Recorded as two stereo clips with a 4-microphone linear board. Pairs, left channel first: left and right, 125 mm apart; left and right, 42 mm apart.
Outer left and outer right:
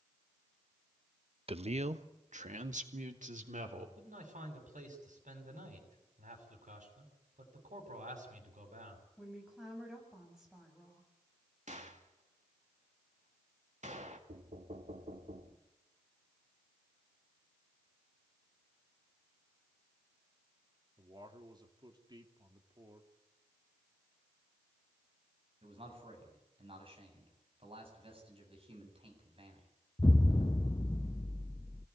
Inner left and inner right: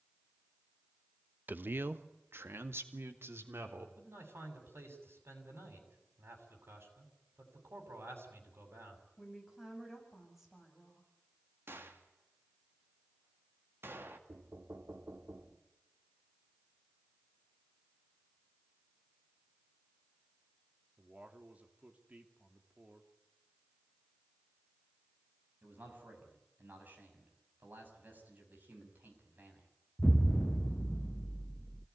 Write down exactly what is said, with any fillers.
Galil transmutes his metal. Couldn't I find a place to spend the night? Laughed Lukashka, but the corporal asked me to go down. When we clambered up on Spyro. The water was a foot deep on the port. It was not afraid, and not ashamed. The last vestige of the human taint had vanished.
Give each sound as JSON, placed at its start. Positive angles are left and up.
{"t": 1.5, "sound": "a man speaking", "side_deg": -50, "distance_m": 1.0}
{"t": 4.0, "sound": "a man speaking", "side_deg": -85, "distance_m": 6.5}
{"t": 9.2, "sound": "a woman speaking", "side_deg": -5, "distance_m": 7.5}
{"t": 11.7, "sound": "a gunshot", "side_deg": -70, "distance_m": 2.5}
{"t": 14.3, "sound": "knocking", "side_deg": -80, "distance_m": 2.0}
{"t": 21.0, "sound": "a man speaking", "side_deg": -35, "distance_m": 3.0}
{"t": 25.6, "sound": "a man speaking", "side_deg": -45, "distance_m": 7.5}
{"t": 30.0, "sound": "an explosion", "side_deg": 40, "distance_m": 0.6}